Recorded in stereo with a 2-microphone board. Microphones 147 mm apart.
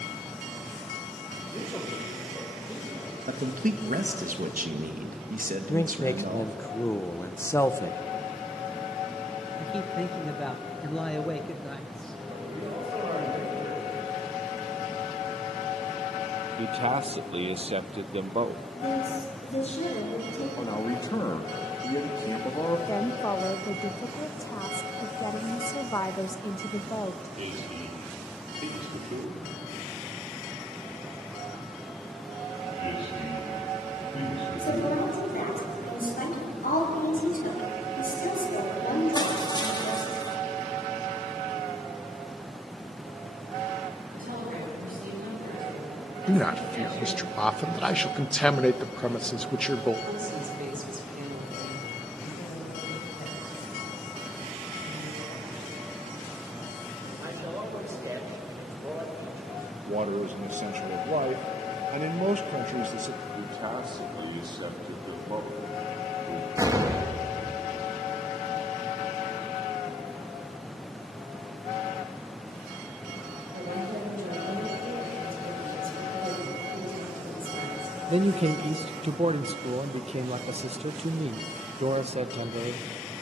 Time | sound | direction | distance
1.5 | a man speaking | 5° left (ahead or behind) | 5.5 m
3.3 | a man speaking | 70° right (ahead or behind) | 1.8 m
5.7 | a man speaking | 15° left (ahead or behind) | 0.9 m
9.6 | a man speaking | 5° left (ahead or behind) | 0.9 m
12.3 | a man speaking | 35° right (ahead or behind) | 7 m
16.6 | a man speaking | 45° right (ahead or behind) | 0.5 m
18.8 | a woman speaking | 50° left (ahead or behind) | 4.5 m
20.6 | a man speaking | 25° left (ahead or behind) | 1.8 m
22.9 | a woman speaking | 20° left (ahead or behind) | 1.0 m
27.4 | a man speaking | 55° right (ahead or behind) | 3.5 m
32.8 | a man speaking | 40° left (ahead or behind) | 7 m
34.6 | a woman speaking | 75° left (ahead or behind) | 5.5 m
39.1 | crushing | 30° left (ahead or behind) | 2.5 m
44.1 | a woman speaking | 75° right (ahead or behind) | 9.5 m
46.3 | a man speaking | 5° left (ahead or behind) | 0.6 m
50.1 | a woman speaking | 70° right (ahead or behind) | 3 m
52.2 | a man speaking | 65° left (ahead or behind) | 7.5 m
57.2 | a man speaking | 20° right (ahead or behind) | 5.5 m
59.9 | a man speaking | 55° right (ahead or behind) | 0.9 m
63.4 | a man speaking | 30° right (ahead or behind) | 2.5 m
66.6 | an explosion | 25° right (ahead or behind) | 1.7 m
73.5 | a woman speaking | 75° right (ahead or behind) | 6 m
78.1 | a man speaking | 45° right (ahead or behind) | 0.8 m